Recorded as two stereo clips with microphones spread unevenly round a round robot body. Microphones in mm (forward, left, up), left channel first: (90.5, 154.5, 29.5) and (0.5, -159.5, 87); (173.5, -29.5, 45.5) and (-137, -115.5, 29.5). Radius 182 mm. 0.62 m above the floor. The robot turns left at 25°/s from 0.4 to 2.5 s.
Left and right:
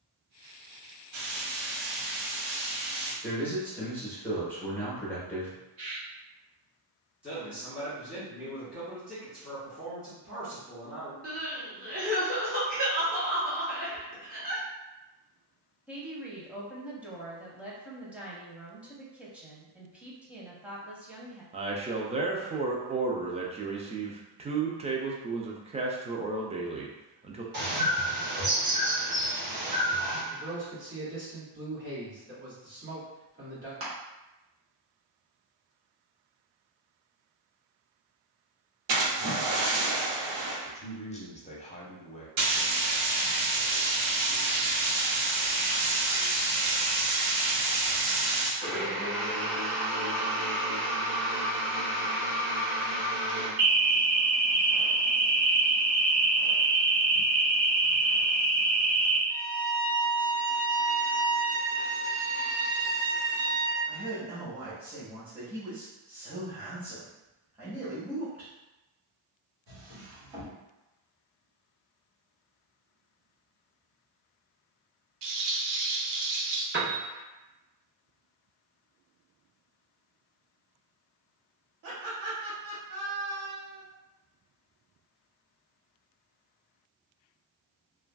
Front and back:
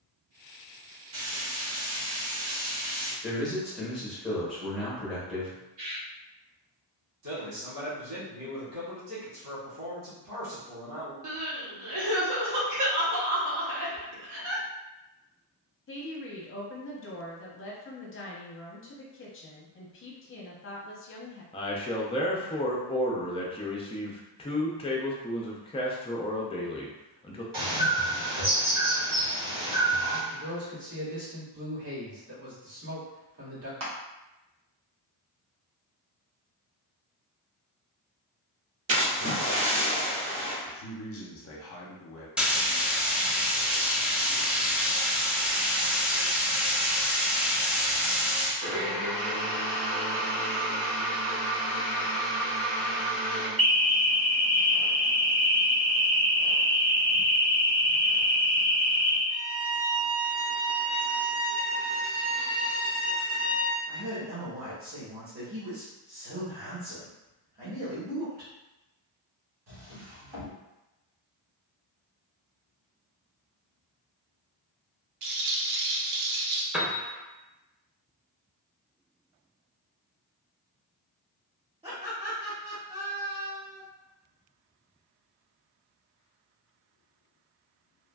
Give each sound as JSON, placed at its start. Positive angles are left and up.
{"t": 1.1, "sound": "frying", "azimuth_deg": -115, "distance_m": 1.3}
{"t": 3.2, "sound": "a man speaking", "azimuth_deg": 110, "distance_m": 1.1}
{"t": 5.8, "sound": "a bird", "azimuth_deg": -135, "distance_m": 1.6}
{"t": 7.2, "sound": "a man speaking", "azimuth_deg": 160, "distance_m": 1.4}
{"t": 11.2, "sound": "crying", "azimuth_deg": -175, "distance_m": 1.0}
{"t": 15.9, "sound": "a woman speaking", "azimuth_deg": -10, "distance_m": 0.8}
{"t": 21.5, "sound": "a man speaking", "azimuth_deg": -35, "distance_m": 0.5}
{"t": 27.5, "sound": "a bird", "azimuth_deg": -145, "distance_m": 1.8}
{"t": 30.3, "sound": "a man speaking", "azimuth_deg": -170, "distance_m": 2.0}
{"t": 33.8, "sound": "crushing", "azimuth_deg": -155, "distance_m": 1.1}
{"t": 38.9, "sound": "a splash", "azimuth_deg": -110, "distance_m": 1.1}
{"t": 40.6, "sound": "a man speaking", "azimuth_deg": 30, "distance_m": 0.8}
{"t": 42.4, "sound": "frying", "azimuth_deg": -75, "distance_m": 0.8}
{"t": 48.6, "sound": "a blender", "azimuth_deg": 150, "distance_m": 0.9}
{"t": 53.6, "sound": "an alarm", "azimuth_deg": -125, "distance_m": 1.4}
{"t": 59.3, "sound": "a violin", "azimuth_deg": -160, "distance_m": 1.1}
{"t": 63.9, "sound": "a man speaking", "azimuth_deg": 160, "distance_m": 1.1}
{"t": 69.7, "sound": "a drawer", "azimuth_deg": -145, "distance_m": 2.0}
{"t": 75.2, "sound": "a rattle", "azimuth_deg": -135, "distance_m": 0.7}
{"t": 76.7, "sound": "a piano", "azimuth_deg": -90, "distance_m": 0.9}
{"t": 81.8, "sound": "laughter", "azimuth_deg": -100, "distance_m": 0.9}